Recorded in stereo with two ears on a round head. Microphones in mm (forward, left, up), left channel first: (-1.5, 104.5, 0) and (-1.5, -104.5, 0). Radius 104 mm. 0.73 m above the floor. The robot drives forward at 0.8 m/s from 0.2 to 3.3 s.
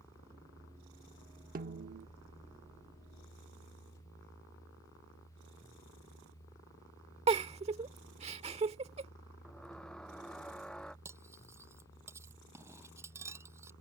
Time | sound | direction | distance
1.6 | a snare drum | 40° right (ahead or behind) | ?
7.3 | a giggle | 25° right (ahead or behind) | ?
9.4 | a squeak | 5° left (ahead or behind) | ?
11.1 | cutlery clinking | 10° right (ahead or behind) | ?